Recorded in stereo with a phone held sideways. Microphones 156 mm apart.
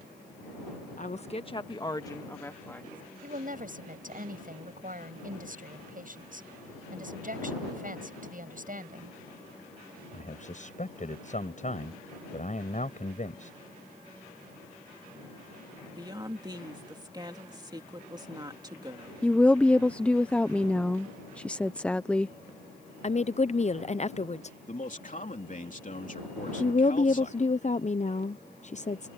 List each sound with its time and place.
1.0 s a woman speaking: 55° left (ahead or behind); by 3.1 s 10° left (ahead or behind)
3.2 s a woman speaking: 60° right (ahead or behind)
10.1 s a man speaking: 55° left (ahead or behind)
16.0 s a woman speaking: 25° right (ahead or behind)
19.2 s a woman speaking: 10° left (ahead or behind)
23.0 s a woman speaking: 45° left (ahead or behind)
24.7 s a man speaking: 55° left (ahead or behind)
26.6 s a woman speaking: 50° left (ahead or behind)